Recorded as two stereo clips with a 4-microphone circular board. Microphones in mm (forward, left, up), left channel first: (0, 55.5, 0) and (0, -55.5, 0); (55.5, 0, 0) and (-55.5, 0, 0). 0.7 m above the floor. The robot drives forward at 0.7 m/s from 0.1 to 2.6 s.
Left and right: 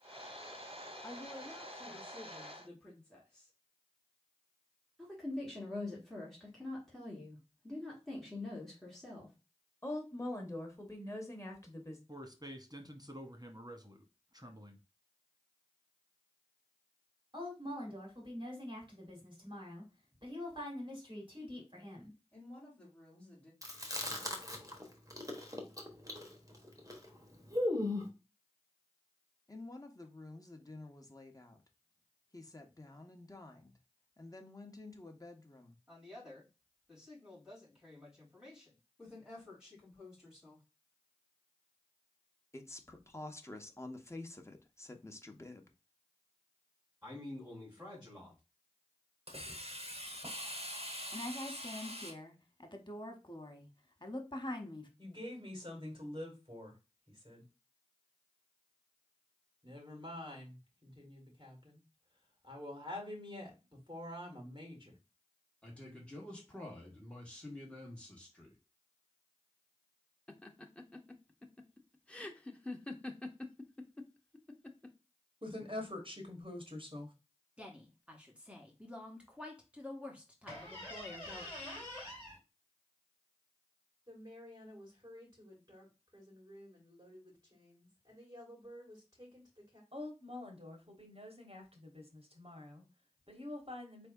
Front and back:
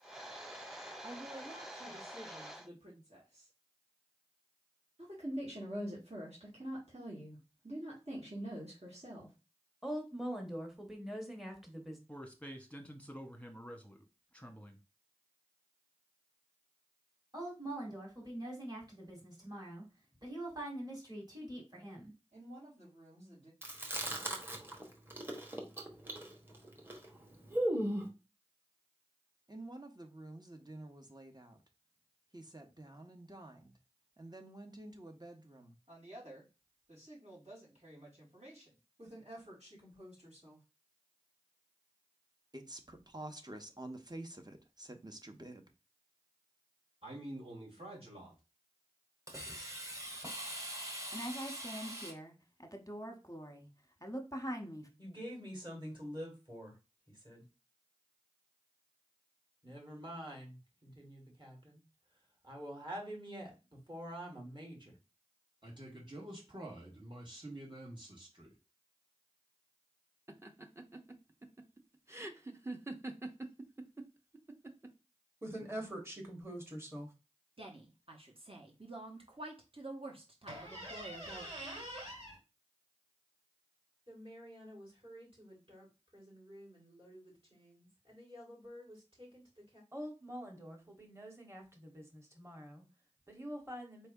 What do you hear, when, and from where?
1.0 s a woman speaking: 150° left, 0.7 m; by 3.5 s 170° left, 1.5 m
5.0 s a woman speaking: 175° left, 1.5 m
9.8 s a woman speaking: 95° left, 1.1 m
12.1 s a man speaking: 70° right, 0.9 m
17.3 s a woman speaking: 130° right, 2.5 m
22.3 s a woman speaking: 175° left, 3 m
23.6 s chewing: 125° right, 1.0 m
29.5 s a woman speaking: 140° left, 0.9 m
35.9 s a woman speaking: 175° right, 3.5 m
39.0 s a woman speaking: 175° right, 3.5 m
42.5 s a woman speaking: 145° left, 0.7 m
47.0 s a man speaking: 170° right, 3 m
49.3 s a hiss: 120° right, 1.1 m
51.1 s a woman speaking: 55° left, 0.9 m
55.0 s a woman speaking: 135° right, 2 m
59.6 s a woman speaking: 135° right, 1.8 m
65.6 s a man speaking: 165° left, 1.2 m
70.3 s laughter: 155° left, 0.7 m
75.4 s a woman speaking: 115° right, 1.3 m
77.6 s a woman speaking: 165° right, 1.0 m
80.5 s a squeak: 160° left, 3.5 m
84.1 s a woman speaking: 150° right, 2.5 m
89.9 s a woman speaking: 115° right, 1.4 m